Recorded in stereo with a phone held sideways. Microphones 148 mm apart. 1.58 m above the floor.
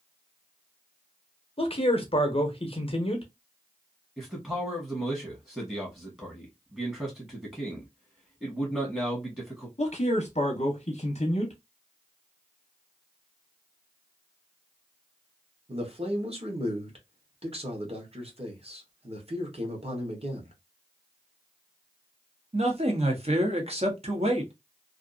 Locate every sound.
1.6 s a man speaking: 45° left (ahead or behind), 0.7 m
4.2 s a man speaking: 10° right (ahead or behind), 1.0 m
9.8 s a man speaking: 50° left (ahead or behind), 0.7 m
15.7 s a man speaking: 45° right (ahead or behind), 1.0 m
22.5 s a man speaking: 50° right (ahead or behind), 0.9 m